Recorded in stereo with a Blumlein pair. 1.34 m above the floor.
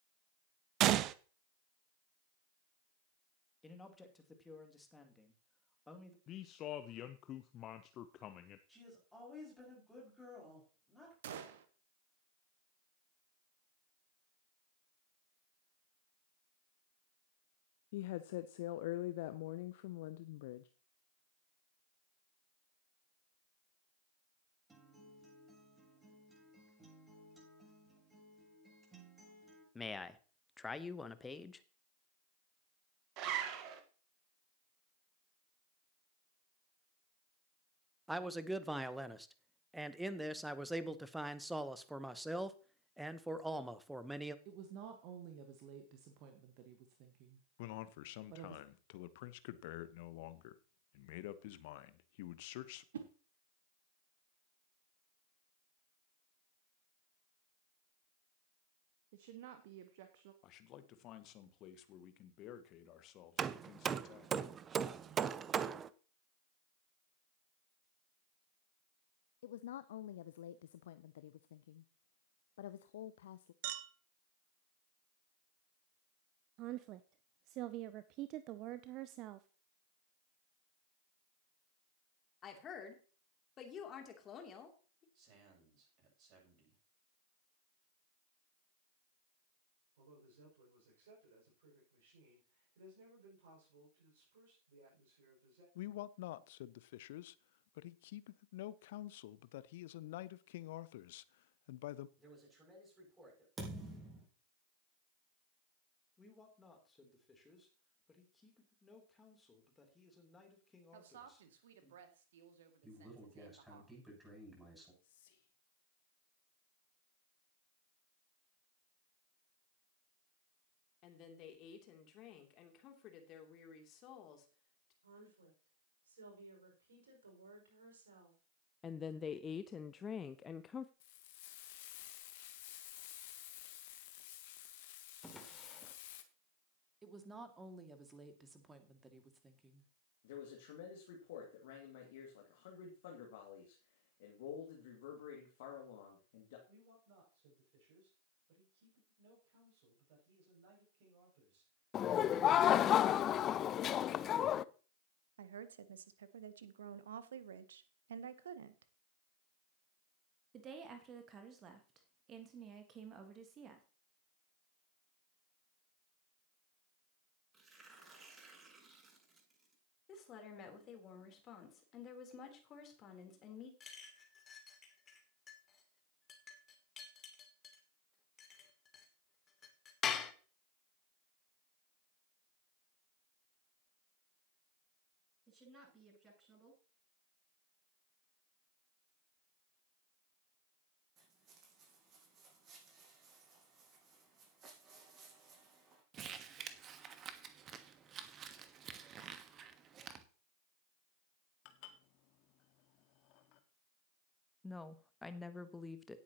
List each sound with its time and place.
0.8 s a gunshot: 35° right, 0.6 m
3.6 s a man speaking: 10° left, 2.5 m
6.3 s a man speaking: 30° left, 0.7 m
8.7 s a woman speaking: 5° left, 5.5 m
11.2 s a gunshot: 60° right, 1.1 m
17.9 s a woman speaking: 50° left, 0.6 m
24.7 s a guitar: 10° right, 7.5 m
29.8 s a man speaking: 10° left, 0.9 m
33.2 s a zipper: 40° right, 1.5 m
38.1 s a man speaking: 5° right, 1.0 m
44.5 s a woman speaking: 40° right, 1.5 m
47.6 s a man speaking: 50° left, 1.1 m
52.9 s a whoosh: 65° right, 1.3 m
59.1 s a woman speaking: 50° right, 1.1 m
60.4 s a man speaking: 35° left, 1.5 m
63.4 s hammering: 25° right, 0.6 m
69.4 s a woman speaking: 60° left, 0.5 m
73.6 s a clink: 50° right, 0.9 m
76.6 s a woman speaking: 40° right, 0.6 m
82.4 s a woman speaking: 25° left, 3 m
85.2 s a man speaking: 40° right, 7.5 m
90.0 s a man speaking: 55° right, 6 m
95.8 s a man speaking: 55° left, 0.6 m
102.2 s a man speaking: 10° right, 7 m
103.6 s a thud: 15° right, 5.5 m
106.2 s a man speaking: 15° left, 3.5 m
110.9 s a woman speaking: 60° right, 2 m
112.8 s a man speaking: 5° right, 7 m
115.0 s whispering: 55° left, 2.5 m
121.0 s a woman speaking: 35° left, 3 m
125.0 s a woman speaking: 65° right, 5.5 m
128.8 s a woman speaking: 20° left, 0.6 m
131.0 s frying: 50° left, 1.4 m
135.2 s a drawer: straight ahead, 2.5 m
137.0 s a woman speaking: 15° right, 2 m
140.2 s a man speaking: 55° left, 2.5 m
146.7 s a man speaking: 45° right, 6.5 m
151.9 s laughter: 30° left, 0.6 m
155.4 s a woman speaking: 65° right, 1.0 m
160.5 s a woman speaking: 30° right, 1.6 m
167.5 s tearing paper: 15° right, 8.5 m
170.1 s a woman speaking: 30° left, 3.5 m
173.8 s a clink: 20° left, 3 m
180.0 s dishes clattering: 25° left, 1.2 m
185.5 s a woman speaking: 15° right, 8.5 m
191.2 s footsteps: 30° right, 4.5 m
196.1 s crumpling: 30° right, 1.3 m
201.7 s dishes clattering: 40° left, 1.6 m
204.6 s a woman speaking: 10° left, 1.0 m